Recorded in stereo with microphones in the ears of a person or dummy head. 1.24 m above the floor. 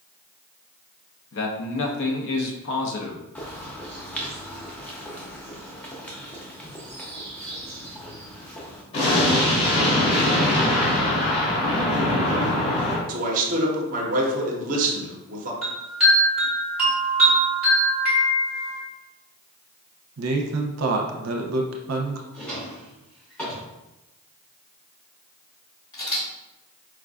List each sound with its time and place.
1.3 s a man speaking: 65° left (ahead or behind), 0.8 m
3.4 s a bird: 10° left (ahead or behind), 0.5 m
8.9 s an explosion: 30° left (ahead or behind), 1.5 m
13.1 s a man speaking: 45° right (ahead or behind), 0.8 m
15.6 s a chime: 5° right (ahead or behind), 1.3 m
20.2 s a man speaking: 80° right, 0.6 m
22.3 s a drawer: 10° left (ahead or behind), 0.6 m
25.9 s a camera shutter: 25° left (ahead or behind), 1.9 m